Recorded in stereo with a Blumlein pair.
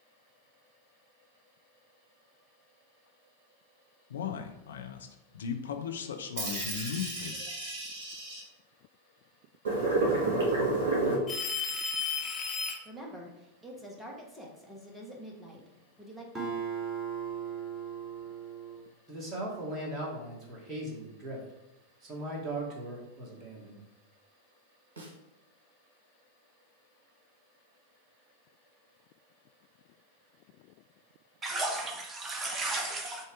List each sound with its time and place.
4.1 s a man speaking: 65° left, 0.8 m
6.4 s a dropped coin: 45° right, 2.5 m
9.7 s boiling: 60° right, 2 m
11.3 s a phone ringing: 25° left, 1.1 m
12.8 s a woman speaking: 10° right, 1.5 m
16.4 s a guitar: 10° right, 3 m
19.1 s a man speaking: 25° right, 2 m
25.0 s a snare drum: 65° right, 1.3 m
31.4 s a splash: 20° right, 0.8 m